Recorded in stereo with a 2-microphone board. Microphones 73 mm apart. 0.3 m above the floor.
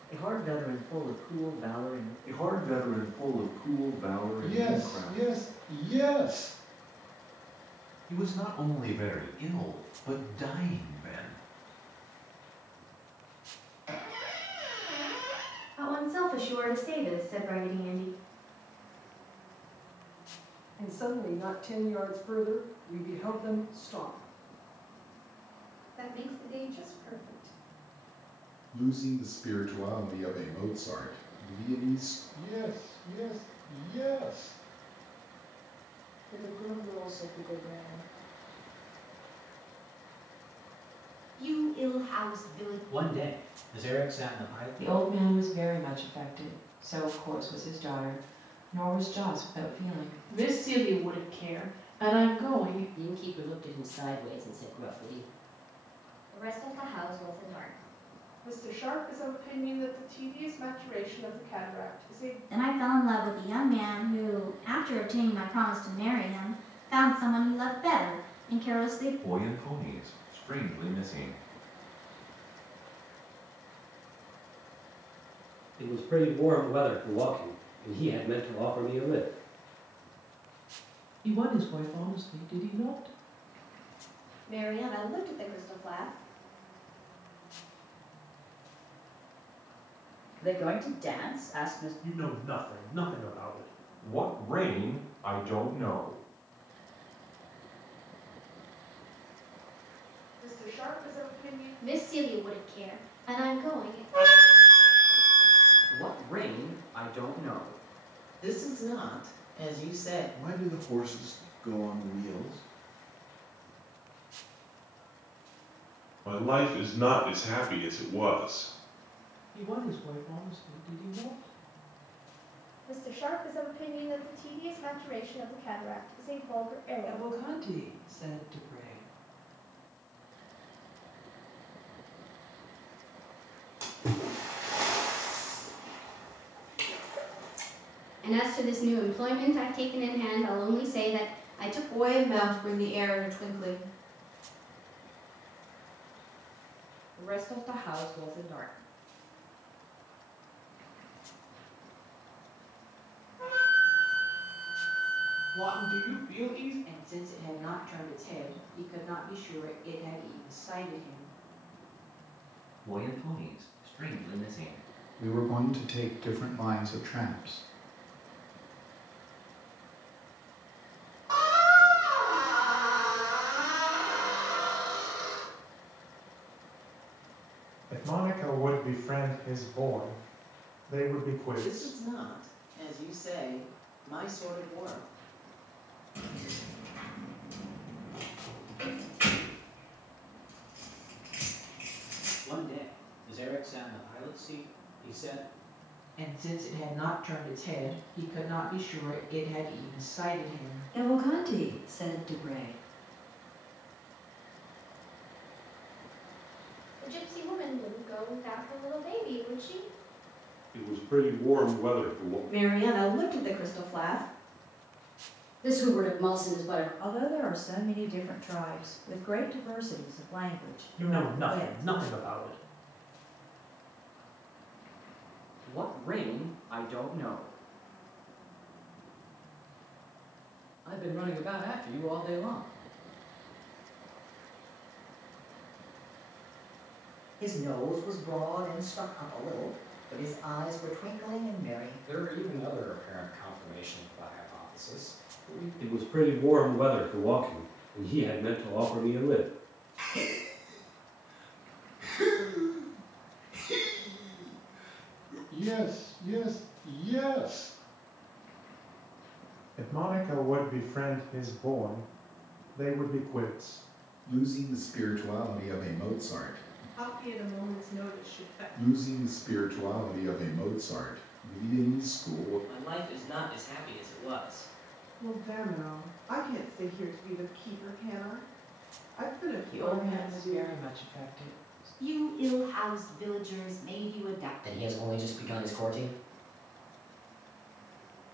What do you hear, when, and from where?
0.1 s a man speaking: 5° left (ahead or behind), 0.9 m
2.2 s a man speaking: 5° left (ahead or behind), 0.9 m
4.4 s a man speaking: 5° right (ahead or behind), 1.0 m
8.1 s a man speaking: 20° left (ahead or behind), 1.3 m
13.9 s a squeak: 35° right (ahead or behind), 0.8 m
15.8 s a woman speaking: 25° right (ahead or behind), 1.5 m
20.8 s a woman speaking: 10° left (ahead or behind), 1.3 m
26.0 s a woman speaking: 25° right (ahead or behind), 2.0 m
28.7 s a man speaking: 10° left (ahead or behind), 1.5 m
32.3 s a man speaking: 30° right (ahead or behind), 1.3 m
36.3 s a woman speaking: 25° right (ahead or behind), 1.1 m
41.4 s a woman speaking: 5° left (ahead or behind), 1.0 m
42.9 s a man speaking: 25° right (ahead or behind), 2.0 m
44.8 s a woman speaking: 40° right (ahead or behind), 1.6 m
50.3 s a woman speaking: 15° right (ahead or behind), 1.3 m
53.0 s a woman speaking: 5° right (ahead or behind), 1.6 m
56.3 s a woman speaking: 30° right (ahead or behind), 1.4 m
58.4 s a woman speaking: 15° left (ahead or behind), 1.4 m
62.5 s a woman speaking: 5° left (ahead or behind), 1.6 m
69.2 s a man speaking: 40° right (ahead or behind), 1.4 m
75.8 s a man speaking: 10° right (ahead or behind), 1.0 m
81.2 s a woman speaking: 15° right (ahead or behind), 0.9 m
84.5 s a woman speaking: 15° left (ahead or behind), 1.3 m
90.4 s a woman speaking: centre (ahead or behind), 0.9 m
92.0 s a man speaking: 25° left (ahead or behind), 1.6 m
94.0 s a man speaking: 25° left (ahead or behind), 1.0 m
100.4 s a woman speaking: 20° right (ahead or behind), 1.8 m
101.8 s a woman speaking: centre (ahead or behind), 1.2 m
104.1 s a flute: 25° right (ahead or behind), 1.8 m
105.9 s a man speaking: 10° left (ahead or behind), 1.4 m
108.4 s a woman speaking: 20° left (ahead or behind), 0.9 m
110.3 s a man speaking: 10° right (ahead or behind), 1.0 m
116.2 s a man speaking: 25° right (ahead or behind), 1.3 m
119.5 s a woman speaking: 10° left (ahead or behind), 0.9 m
122.9 s a woman speaking: 30° left (ahead or behind), 1.3 m
127.0 s a woman speaking: 10° right (ahead or behind), 1.1 m
133.8 s a splash: 35° right (ahead or behind), 1.4 m
138.2 s a woman speaking: 5° right (ahead or behind), 1.0 m
141.9 s a woman speaking: 20° right (ahead or behind), 1.9 m
147.2 s a woman speaking: 15° right (ahead or behind), 1.0 m
153.4 s a flute: 25° left (ahead or behind), 1.1 m
155.5 s a woman speaking: 25° right (ahead or behind), 1.3 m
156.8 s a woman speaking: 25° right (ahead or behind), 1.3 m
162.8 s a man speaking: 15° left (ahead or behind), 1.9 m
165.2 s a man speaking: 10° left (ahead or behind), 0.9 m
171.3 s a squeak: 70° right (ahead or behind), 0.8 m
177.9 s a man speaking: 40° right (ahead or behind), 1.3 m
181.6 s a woman speaking: 15° left (ahead or behind), 1.3 m
186.2 s keys jangling: 30° right (ahead or behind), 0.7 m
192.4 s a man speaking: 30° left (ahead or behind), 1.4 m
196.2 s a woman speaking: 25° left (ahead or behind), 1.8 m
200.9 s a woman speaking: 10° left (ahead or behind), 1.3 m
207.0 s a woman speaking: 20° left (ahead or behind), 0.9 m
210.7 s a man speaking: 20° right (ahead or behind), 1.1 m
212.5 s a woman speaking: 15° left (ahead or behind), 1.2 m
215.6 s a woman speaking: 20° left (ahead or behind), 1.6 m
217.0 s a woman speaking: 30° left (ahead or behind), 1.1 m
221.0 s a man speaking: 25° right (ahead or behind), 1.3 m
225.7 s a man speaking: centre (ahead or behind), 1.0 m
230.8 s a man speaking: 20° right (ahead or behind), 0.9 m
237.4 s a man speaking: 20° right (ahead or behind), 1.3 m
242.1 s a man speaking: 30° right (ahead or behind), 1.7 m
245.8 s a man speaking: 20° right (ahead or behind), 1.1 m
250.0 s a gasp: 20° right (ahead or behind), 1.2 m
255.5 s a man speaking: 5° left (ahead or behind), 1.5 m
259.8 s a man speaking: 25° right (ahead or behind), 0.9 m
264.3 s a man speaking: 25° left (ahead or behind), 1.3 m
267.0 s a woman speaking: 25° left (ahead or behind), 1.9 m
268.8 s a man speaking: 25° left (ahead or behind), 1.1 m
272.7 s a man speaking: 10° left (ahead or behind), 1.2 m
275.2 s a woman speaking: 10° right (ahead or behind), 1.2 m
279.7 s a woman speaking: 10° left (ahead or behind), 1.3 m
282.0 s a woman speaking: 15° right (ahead or behind), 1.7 m
284.6 s a man speaking: 30° right (ahead or behind), 1.9 m